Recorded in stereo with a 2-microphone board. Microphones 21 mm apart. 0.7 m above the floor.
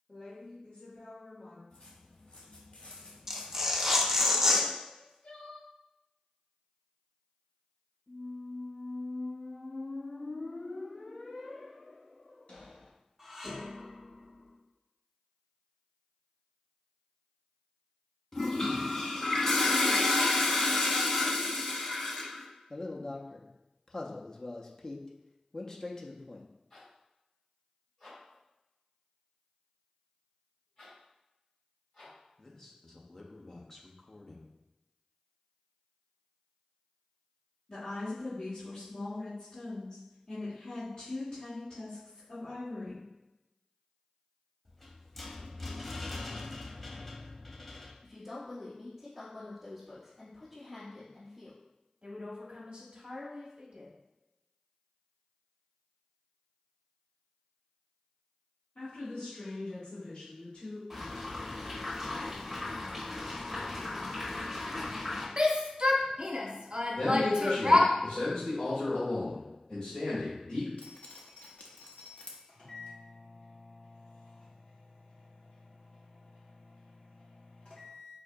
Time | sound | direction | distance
0.1 | a woman speaking | 55° left (ahead or behind) | 1.8 m
1.7 | footsteps | 60° left (ahead or behind) | 1.7 m
3.3 | tearing paper | 15° right (ahead or behind) | 0.5 m
4.9 | crying | 60° left (ahead or behind) | 0.5 m
8.1 | a squeak | 65° left (ahead or behind) | 1.5 m
13.2 | dishes clattering | centre (ahead or behind) | 1.5 m
18.3 | a toilet flushing | 20° left (ahead or behind) | 0.8 m
22.7 | a man speaking | 25° left (ahead or behind) | 0.5 m
26.7 | a zipper | 40° left (ahead or behind) | 1.8 m
32.4 | a man speaking | 25° left (ahead or behind) | 0.6 m
37.7 | a woman speaking | 50° left (ahead or behind) | 1.7 m
44.6 | a rattle | 5° left (ahead or behind) | 0.5 m
48.0 | a woman speaking | 15° right (ahead or behind) | 1.5 m
52.0 | a woman speaking | 40° right (ahead or behind) | 0.8 m
58.8 | a woman speaking | 60° left (ahead or behind) | 1.9 m
60.9 | boiling | centre (ahead or behind) | 1.4 m
65.4 | a shout | 40° right (ahead or behind) | 0.6 m
66.9 | a man speaking | 60° left (ahead or behind) | 1.6 m
70.8 | dripping | 55° left (ahead or behind) | 0.6 m
72.5 | a microwave | 55° left (ahead or behind) | 1.1 m